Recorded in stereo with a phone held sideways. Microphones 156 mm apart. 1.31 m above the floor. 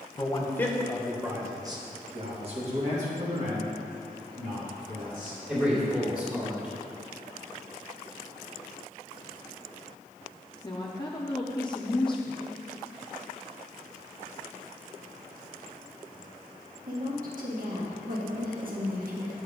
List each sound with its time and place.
0.2 s a man speaking: 30° left (ahead or behind), 1.3 m; by 5.3 s 60° right (ahead or behind), 4 m
5.5 s a man speaking: 10° right (ahead or behind), 3 m
10.6 s a woman speaking: 30° left (ahead or behind), 0.7 m
16.9 s a woman speaking: 65° right (ahead or behind), 2.0 m